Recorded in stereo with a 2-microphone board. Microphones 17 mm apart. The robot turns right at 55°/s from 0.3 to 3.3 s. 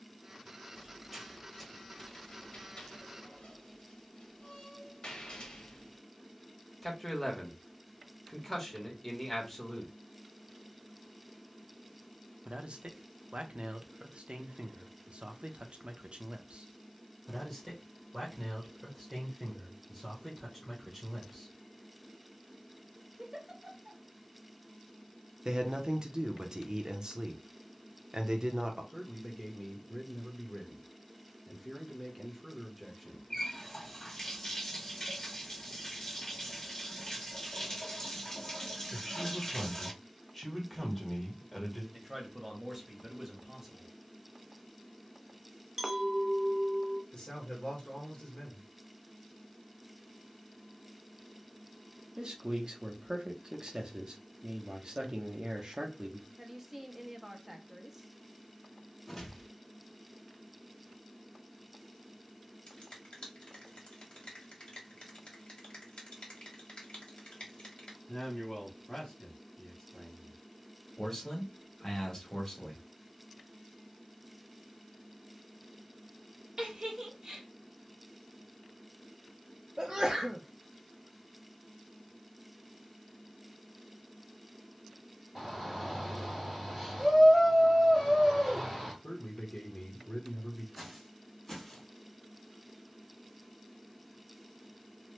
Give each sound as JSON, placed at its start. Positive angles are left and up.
{"t": 0.7, "sound": "a squeak", "side_deg": -30, "distance_m": 1.2}
{"t": 6.8, "sound": "a man speaking", "side_deg": 10, "distance_m": 1.1}
{"t": 12.4, "sound": "a man speaking", "side_deg": -90, "distance_m": 0.6}
{"t": 17.3, "sound": "a man speaking", "side_deg": -10, "distance_m": 0.9}
{"t": 23.2, "sound": "a giggle", "side_deg": -40, "distance_m": 0.7}
{"t": 25.4, "sound": "a man speaking", "side_deg": -45, "distance_m": 0.6}
{"t": 28.9, "sound": "a man speaking", "side_deg": 5, "distance_m": 1.0}
{"t": 33.3, "sound": "a running tap", "side_deg": 35, "distance_m": 1.3}
{"t": 38.9, "sound": "a man speaking", "side_deg": 10, "distance_m": 1.4}
{"t": 41.9, "sound": "a man speaking", "side_deg": -20, "distance_m": 1.2}
{"t": 45.8, "sound": "a clink", "side_deg": -20, "distance_m": 0.6}
{"t": 47.1, "sound": "a man speaking", "side_deg": 55, "distance_m": 1.3}
{"t": 52.2, "sound": "a man speaking", "side_deg": -50, "distance_m": 0.8}
{"t": 56.4, "sound": "a woman speaking", "side_deg": -20, "distance_m": 0.7}
{"t": 59.1, "sound": "a whoosh", "side_deg": 20, "distance_m": 1.2}
{"t": 62.7, "sound": "a finger snap", "side_deg": 70, "distance_m": 1.2}
{"t": 68.1, "sound": "a man speaking", "side_deg": 30, "distance_m": 1.5}
{"t": 71.0, "sound": "a man speaking", "side_deg": 30, "distance_m": 1.3}
{"t": 76.6, "sound": "a giggle", "side_deg": -45, "distance_m": 1.1}
{"t": 79.8, "sound": "a sneeze", "side_deg": -35, "distance_m": 0.5}
{"t": 85.3, "sound": "a shout", "side_deg": -10, "distance_m": 0.7}
{"t": 89.0, "sound": "a man speaking", "side_deg": 55, "distance_m": 0.9}
{"t": 90.8, "sound": "footsteps", "side_deg": 10, "distance_m": 1.4}